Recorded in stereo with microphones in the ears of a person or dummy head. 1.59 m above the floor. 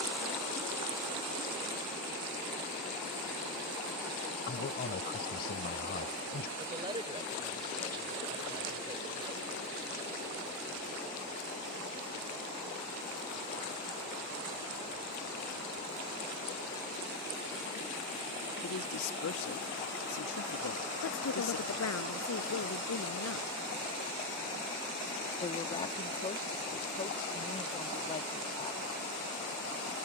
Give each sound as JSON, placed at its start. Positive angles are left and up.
{"t": 4.5, "sound": "a man speaking", "side_deg": 55}
{"t": 6.6, "sound": "a man speaking", "side_deg": -25}
{"t": 18.6, "sound": "a man speaking", "side_deg": 85}
{"t": 21.0, "sound": "a woman speaking", "side_deg": 90}
{"t": 25.4, "sound": "a woman speaking", "side_deg": 35}